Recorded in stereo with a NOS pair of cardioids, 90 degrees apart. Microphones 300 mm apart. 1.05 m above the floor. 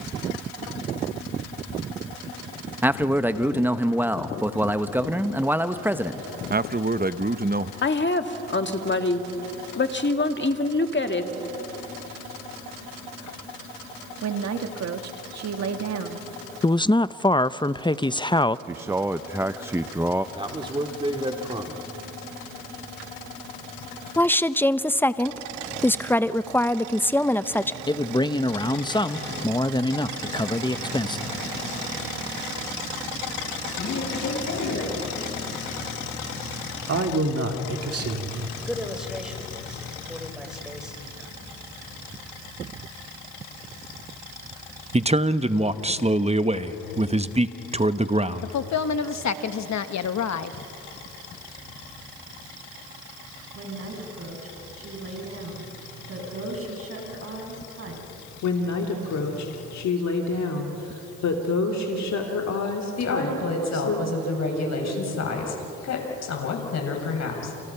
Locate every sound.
2.8 s a man speaking: 5° right, 1.1 m
6.5 s a man speaking: 30° right, 0.7 m
7.8 s a woman speaking: 40° left, 1.8 m
14.2 s a woman speaking: 60° right, 2 m
16.6 s a woman speaking: 15° left, 0.5 m
18.7 s a man speaking: 10° right, 0.6 m
20.4 s a man speaking: 15° right, 3 m
24.2 s a woman speaking: 5° left, 0.7 m
27.9 s a man speaking: 15° left, 1.1 m
33.7 s a man speaking: 55° left, 8.5 m
36.9 s a man speaking: 50° right, 2.5 m
38.6 s a man speaking: straight ahead, 4.5 m
44.9 s a man speaking: 20° right, 1.0 m
48.4 s a woman speaking: 65° left, 1.3 m
53.5 s a woman speaking: 50° right, 8 m
58.4 s a woman speaking: 65° left, 2.5 m
63.0 s a woman speaking: 60° left, 7 m